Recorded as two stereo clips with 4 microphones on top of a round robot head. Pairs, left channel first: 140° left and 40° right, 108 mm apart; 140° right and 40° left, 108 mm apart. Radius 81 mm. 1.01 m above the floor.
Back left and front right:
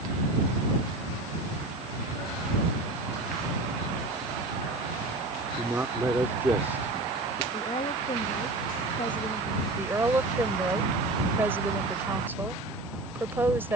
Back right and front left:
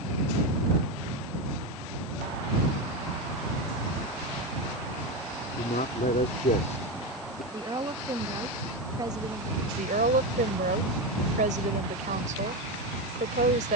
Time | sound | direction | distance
5.6 | a man speaking | 115° right | ?
7.5 | a woman speaking | 95° left | ?
9.8 | a woman speaking | 30° left | ?